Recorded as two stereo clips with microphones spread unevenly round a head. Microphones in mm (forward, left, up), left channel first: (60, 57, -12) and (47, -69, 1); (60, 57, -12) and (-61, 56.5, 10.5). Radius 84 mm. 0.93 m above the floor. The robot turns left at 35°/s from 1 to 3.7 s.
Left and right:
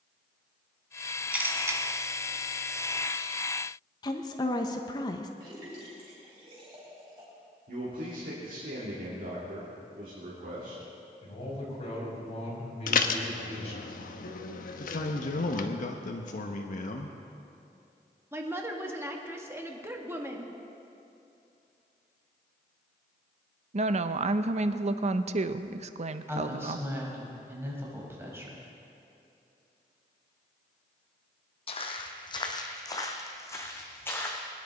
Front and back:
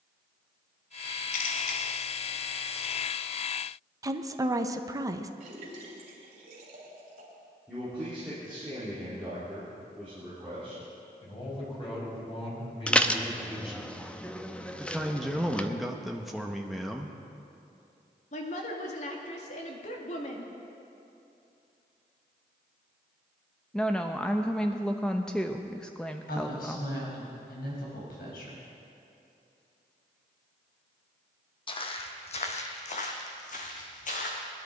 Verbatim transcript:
Hence arise surprise. You will please take the stand again, doctor, was the request. And all the crowd of one medicated patients. The kind gentleman got them for me, ma'am. My mother was an actress and a good woman. No, no, I'm coming to look on too, exclaimed Alec Caldwell. smiled with ineffable pleasure.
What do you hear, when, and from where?
1.3 s a camera shutter: 20° right, 1.7 m; by 1.8 s 35° right, 1.7 m
4.0 s a woman speaking: 120° left, 0.9 m
5.4 s a splash: 160° right, 4 m
7.7 s a man speaking: 95° right, 3 m
11.2 s a man speaking: 45° left, 5.5 m
12.9 s dishes clattering: 80° left, 0.8 m
14.8 s a man speaking: 85° left, 0.9 m
18.3 s a woman speaking: 25° right, 1.8 m
23.7 s a woman speaking: 75° right, 0.6 m
26.3 s a woman speaking: 25° right, 5 m
31.7 s footsteps: 45° left, 1.7 m; by 34.4 s 10° left, 3 m